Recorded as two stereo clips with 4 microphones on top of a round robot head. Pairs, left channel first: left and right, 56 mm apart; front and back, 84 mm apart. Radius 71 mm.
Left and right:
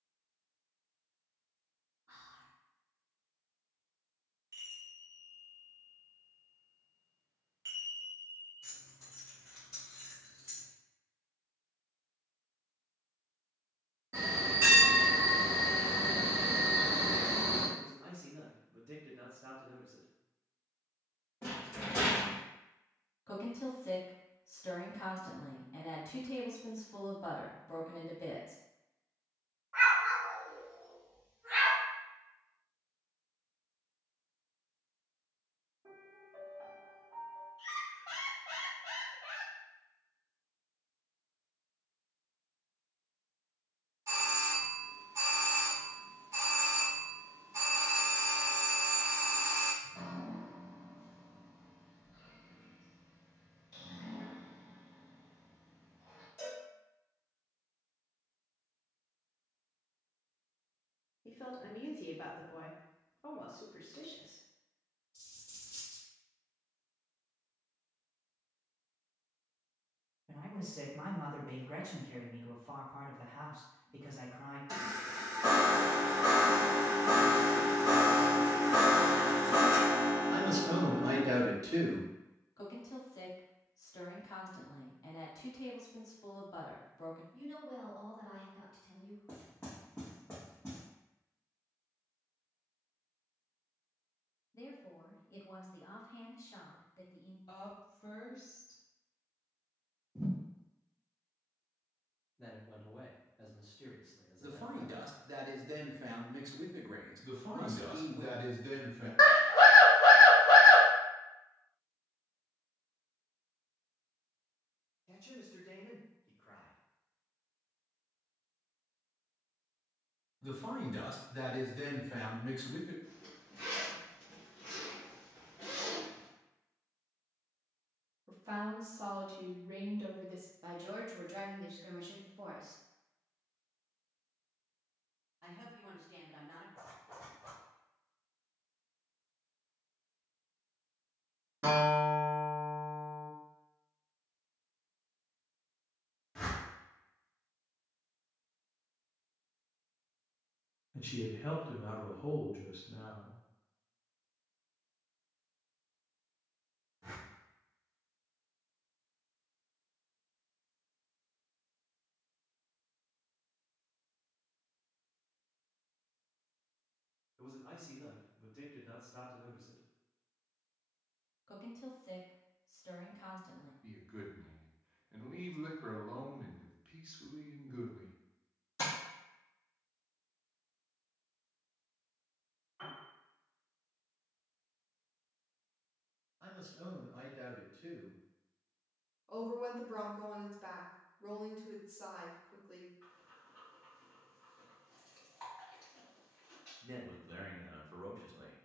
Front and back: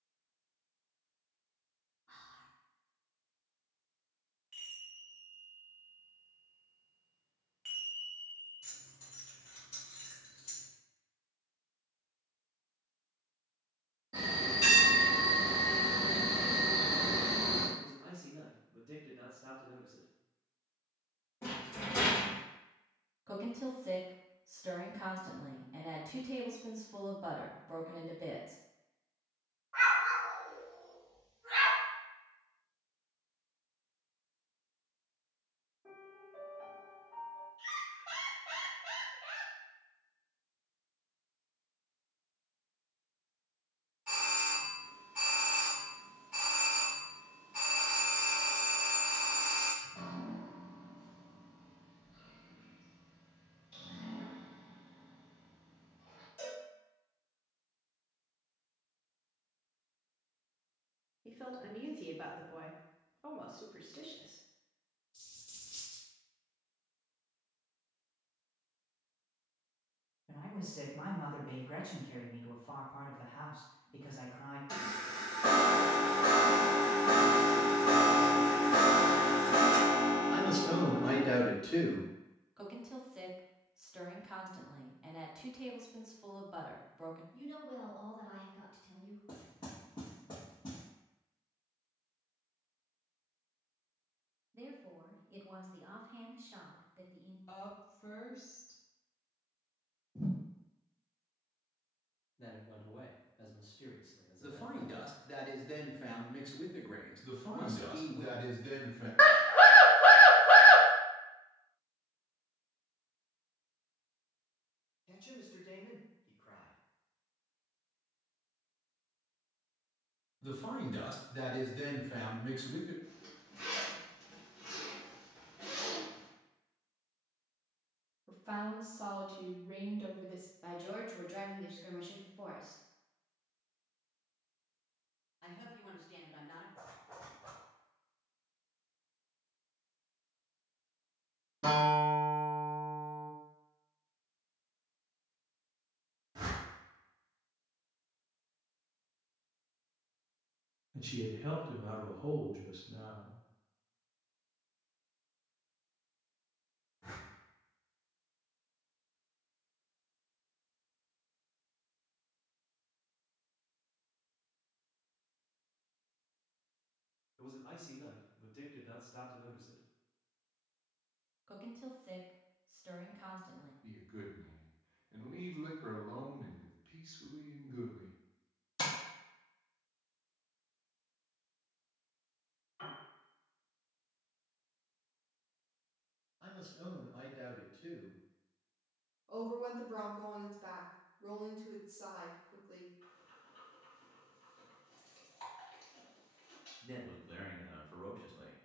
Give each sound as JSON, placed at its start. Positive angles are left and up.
{"t": 2.1, "sound": "whispering", "azimuth_deg": -70, "distance_m": 0.6}
{"t": 4.5, "sound": "a chime", "azimuth_deg": -95, "distance_m": 0.5}
{"t": 8.6, "sound": "keys jangling", "azimuth_deg": -5, "distance_m": 1.3}
{"t": 14.1, "sound": "a bell", "azimuth_deg": -125, "distance_m": 0.8}
{"t": 17.8, "sound": "a man speaking", "azimuth_deg": -125, "distance_m": 0.7}
{"t": 21.4, "sound": "a rattle", "azimuth_deg": 35, "distance_m": 0.9}
{"t": 23.3, "sound": "a woman speaking", "azimuth_deg": 130, "distance_m": 0.7}
{"t": 29.7, "sound": "an explosion", "azimuth_deg": -110, "distance_m": 1.3}
{"t": 35.8, "sound": "a piano", "azimuth_deg": -95, "distance_m": 1.1}
{"t": 37.6, "sound": "a squeak", "azimuth_deg": 40, "distance_m": 1.1}
{"t": 44.1, "sound": "a doorbell", "azimuth_deg": -100, "distance_m": 1.3}
{"t": 49.8, "sound": "dripping", "azimuth_deg": -5, "distance_m": 1.7}
{"t": 56.4, "sound": "a cowbell", "azimuth_deg": 40, "distance_m": 1.1}
{"t": 61.2, "sound": "a woman speaking", "azimuth_deg": 105, "distance_m": 0.6}
{"t": 65.1, "sound": "a dropped coin", "azimuth_deg": 10, "distance_m": 1.2}
{"t": 70.3, "sound": "a man speaking", "azimuth_deg": -45, "distance_m": 1.0}
{"t": 74.7, "sound": "a chime", "azimuth_deg": -50, "distance_m": 0.7}
{"t": 80.3, "sound": "a man speaking", "azimuth_deg": -85, "distance_m": 0.8}
{"t": 82.6, "sound": "a woman speaking", "azimuth_deg": 100, "distance_m": 0.7}
{"t": 87.3, "sound": "a woman speaking", "azimuth_deg": -10, "distance_m": 1.6}
{"t": 89.3, "sound": "knocking", "azimuth_deg": 15, "distance_m": 1.0}
{"t": 94.5, "sound": "a woman speaking", "azimuth_deg": 120, "distance_m": 0.7}
{"t": 97.5, "sound": "a woman speaking", "azimuth_deg": 55, "distance_m": 0.8}
{"t": 100.2, "sound": "a thud", "azimuth_deg": -150, "distance_m": 1.0}
{"t": 102.4, "sound": "a man speaking", "azimuth_deg": 10, "distance_m": 1.1}
{"t": 104.4, "sound": "a man speaking", "azimuth_deg": -80, "distance_m": 0.6}
{"t": 107.2, "sound": "a man speaking", "azimuth_deg": -110, "distance_m": 1.6}
{"t": 109.2, "sound": "a scream", "azimuth_deg": 70, "distance_m": 0.6}
{"t": 115.1, "sound": "a man speaking", "azimuth_deg": 25, "distance_m": 1.1}
{"t": 120.4, "sound": "a man speaking", "azimuth_deg": 0, "distance_m": 1.6}
{"t": 123.0, "sound": "a zipper", "azimuth_deg": 100, "distance_m": 1.2}
{"t": 128.3, "sound": "a woman speaking", "azimuth_deg": -110, "distance_m": 1.1}
{"t": 130.6, "sound": "a woman speaking", "azimuth_deg": -85, "distance_m": 0.7}
{"t": 135.4, "sound": "a woman speaking", "azimuth_deg": -30, "distance_m": 1.2}
{"t": 136.8, "sound": "a zipper", "azimuth_deg": -60, "distance_m": 1.5}
{"t": 141.6, "sound": "a guitar", "azimuth_deg": -135, "distance_m": 0.9}
{"t": 146.3, "sound": "a whoosh", "azimuth_deg": 165, "distance_m": 0.5}
{"t": 150.9, "sound": "a man speaking", "azimuth_deg": 145, "distance_m": 0.8}
{"t": 157.0, "sound": "a whoosh", "azimuth_deg": -60, "distance_m": 0.7}
{"t": 167.4, "sound": "a man speaking", "azimuth_deg": -10, "distance_m": 1.5}
{"t": 171.5, "sound": "a woman speaking", "azimuth_deg": 110, "distance_m": 0.7}
{"t": 173.8, "sound": "a man speaking", "azimuth_deg": -160, "distance_m": 0.8}
{"t": 178.8, "sound": "tapping", "azimuth_deg": 35, "distance_m": 0.6}
{"t": 182.8, "sound": "a piano", "azimuth_deg": -10, "distance_m": 1.6}
{"t": 186.4, "sound": "a man speaking", "azimuth_deg": -130, "distance_m": 1.3}
{"t": 189.3, "sound": "a woman speaking", "azimuth_deg": -175, "distance_m": 1.0}
{"t": 193.0, "sound": "breathing", "azimuth_deg": 5, "distance_m": 1.8}
{"t": 196.8, "sound": "a man speaking", "azimuth_deg": -100, "distance_m": 0.8}